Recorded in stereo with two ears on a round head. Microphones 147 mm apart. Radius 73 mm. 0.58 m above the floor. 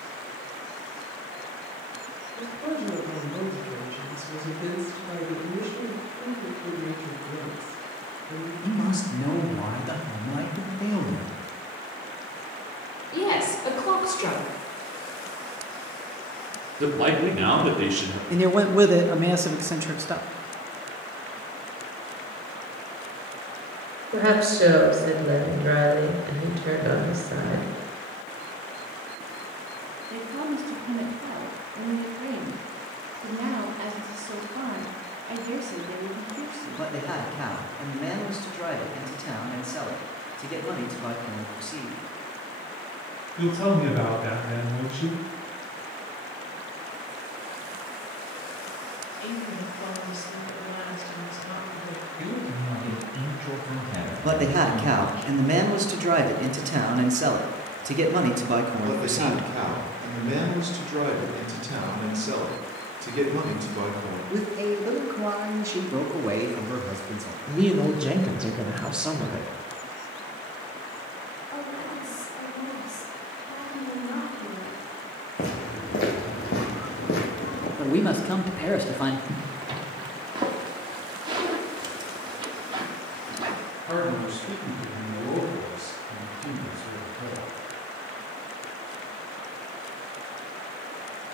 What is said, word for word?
The pleasure of on those occasions was evinced by the initial intellectual growth. You must know why the homelight failed him. Yes, a clock struck. Is it likely now that they should have... And it went with it a massive eccentric stop. Perhaps so, said Lenny dryly, and he turned on his side. They promised to come at twelve, and we agreed. But now, as it is so far, I dare say they will be fierce. But they had a cow, and the man was to drive it into town and sell it, to get money to buy corn for seed. You'll tell me about that then, won't you? But they had a cow, and the man was to drive it into town and sell it, to get money to buy corn for seed. But they had a cow, and the man was to drive it into town and sell it, to get money to buy corn. With a little cry, she broke away from her husband's arm. Me and old Jenkins are going to have some of it. Alas, alas, I will not do it. But we must come to Paris to find... Pardon, we're speaking to him in the low voice, and the humans are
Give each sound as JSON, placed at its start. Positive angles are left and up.
{"t": 2.4, "sound": "a woman speaking", "side_deg": -15, "distance_m": 2.5}
{"t": 8.6, "sound": "a man speaking", "side_deg": 25, "distance_m": 1.3}
{"t": 13.1, "sound": "a woman speaking", "side_deg": 25, "distance_m": 2.0}
{"t": 16.8, "sound": "a man speaking", "side_deg": -45, "distance_m": 1.3}
{"t": 18.3, "sound": "a man speaking", "side_deg": -15, "distance_m": 0.7}
{"t": 24.1, "sound": "a woman speaking", "side_deg": -60, "distance_m": 1.7}
{"t": 30.1, "sound": "a woman speaking", "side_deg": -45, "distance_m": 0.8}
{"t": 36.8, "sound": "a man speaking", "side_deg": 5, "distance_m": 1.4}
{"t": 43.4, "sound": "a man speaking", "side_deg": 10, "distance_m": 4.0}
{"t": 49.2, "sound": "a woman speaking", "side_deg": 70, "distance_m": 2.0}
{"t": 52.2, "sound": "a man speaking", "side_deg": -10, "distance_m": 4.0}
{"t": 54.2, "sound": "a man speaking", "side_deg": -50, "distance_m": 0.9}
{"t": 58.8, "sound": "a man speaking", "side_deg": -45, "distance_m": 1.6}
{"t": 64.3, "sound": "a man speaking", "side_deg": -20, "distance_m": 0.8}
{"t": 67.5, "sound": "a woman speaking", "side_deg": -5, "distance_m": 0.9}
{"t": 71.5, "sound": "a woman speaking", "side_deg": 25, "distance_m": 3.5}
{"t": 75.4, "sound": "footsteps", "side_deg": 45, "distance_m": 2.5}
{"t": 77.8, "sound": "a man speaking", "side_deg": 10, "distance_m": 0.9}
{"t": 79.3, "sound": "a zipper", "side_deg": -25, "distance_m": 0.8}
{"t": 83.8, "sound": "a man speaking", "side_deg": 20, "distance_m": 4.0}